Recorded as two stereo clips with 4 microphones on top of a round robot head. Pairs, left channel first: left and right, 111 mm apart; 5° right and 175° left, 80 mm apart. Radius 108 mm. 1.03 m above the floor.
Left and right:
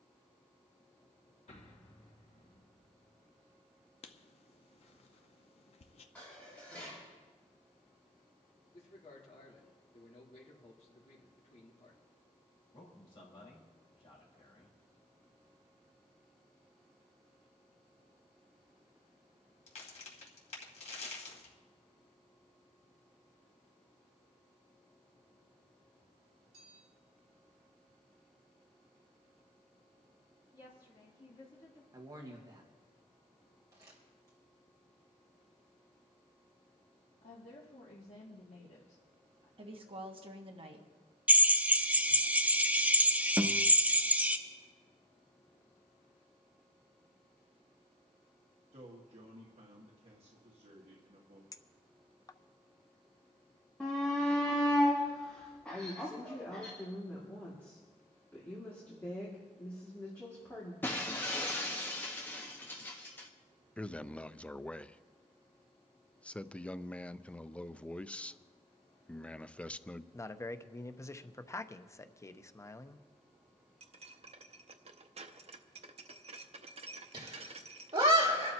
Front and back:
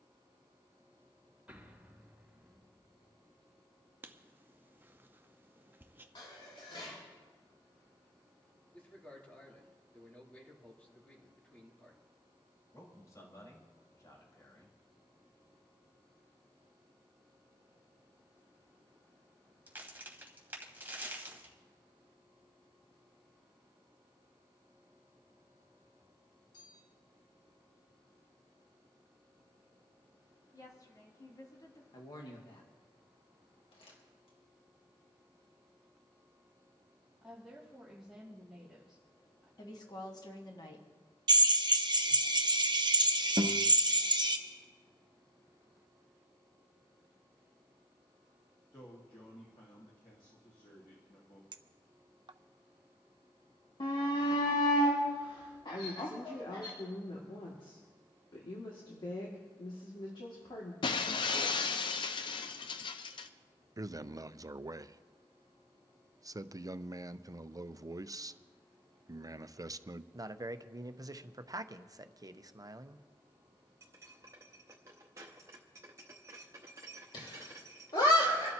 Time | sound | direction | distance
1.5 | an explosion | 100° left | 3 m
4.0 | writing | 115° left | 0.6 m
6.2 | dishes clattering | 10° left | 6.5 m
8.7 | a man speaking | 70° left | 3.5 m
12.7 | a man speaking | 45° left | 4.5 m
19.7 | a crack | 110° left | 2.5 m
26.5 | a bell | 50° right | 5 m
30.5 | a woman speaking | 35° left | 3 m
31.9 | a man speaking | 35° right | 1.9 m
33.7 | crumpling | 20° right | 3 m
37.2 | a woman speaking | 90° left | 2.5 m
39.6 | a woman speaking | 45° right | 1.6 m
41.3 | a drill | 165° right | 0.9 m
43.4 | a guitar | 165° right | 0.7 m
48.7 | a man speaking | 55° right | 1.8 m
51.5 | a clink | 150° left | 0.5 m
53.8 | a shout | 10° left | 2.5 m
55.7 | a woman speaking | 15° left | 2 m
60.8 | breaking glass | 15° left | 0.6 m
63.8 | a man speaking | 165° left | 0.6 m
70.1 | a man speaking | 150° left | 0.9 m
73.8 | cutlery clinking | 120° right | 0.7 m
77.1 | laughter | 35° right | 3.5 m